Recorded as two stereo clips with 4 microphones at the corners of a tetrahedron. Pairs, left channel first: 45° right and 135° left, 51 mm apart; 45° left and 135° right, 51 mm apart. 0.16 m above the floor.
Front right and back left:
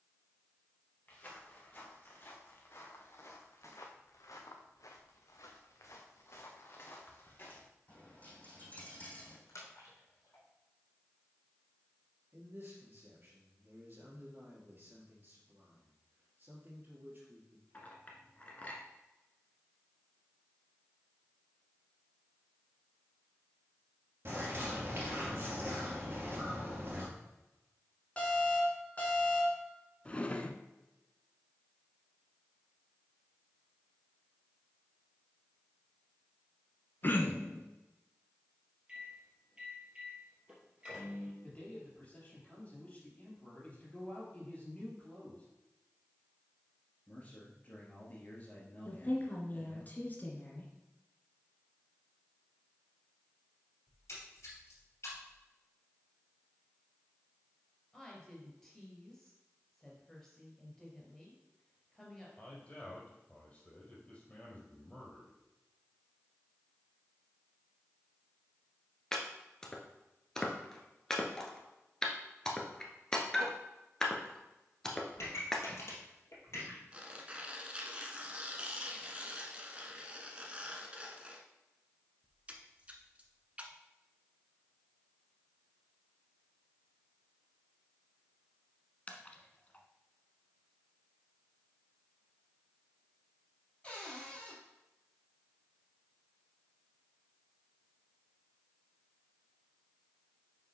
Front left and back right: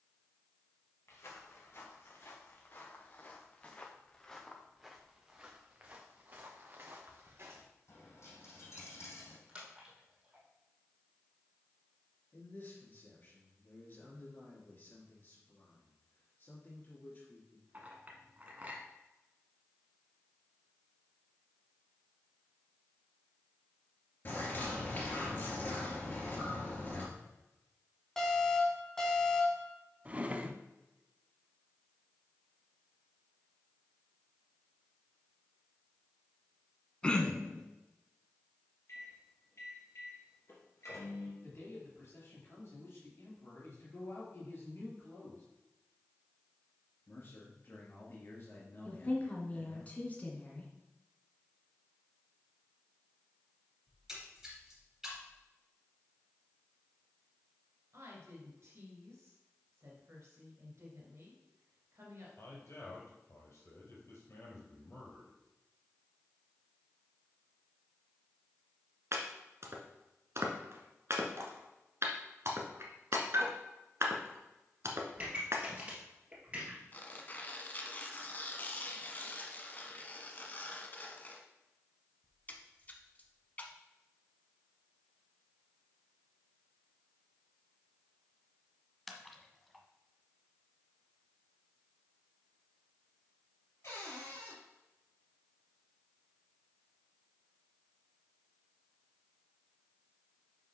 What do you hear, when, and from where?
1.1 s footsteps: 15° left, 2.5 m; by 7.7 s 95° right, 2 m
7.9 s a dropped coin: 15° left, 4 m
9.5 s a splash: 65° right, 2.5 m
12.3 s a man speaking: 90° left, 2.5 m
17.7 s a clink: 90° right, 1.4 m
24.2 s a bird: 95° left, 2.5 m
28.2 s an alarm: 30° right, 1.9 m
30.1 s a drawer: 90° right, 0.5 m
37.0 s throat clearing: 20° right, 0.8 m
38.9 s a microwave: 65° left, 2.5 m
41.4 s a man speaking: 15° left, 3.5 m
47.1 s a man speaking: 5° left, 2.5 m
48.9 s a woman speaking: 5° right, 1.7 m
53.9 s a splash: 55° right, 3 m
57.9 s a woman speaking: 125° right, 2.5 m
62.4 s a man speaking: 20° left, 4 m
69.1 s chopping: 125° right, 1.1 m
75.2 s a pop: 70° right, 2 m
76.9 s tearing paper: 80° left, 1.0 m
82.2 s a splash: 85° left, 0.9 m
89.1 s a splash: 40° right, 1.0 m
93.8 s a cupboard door: 20° left, 4 m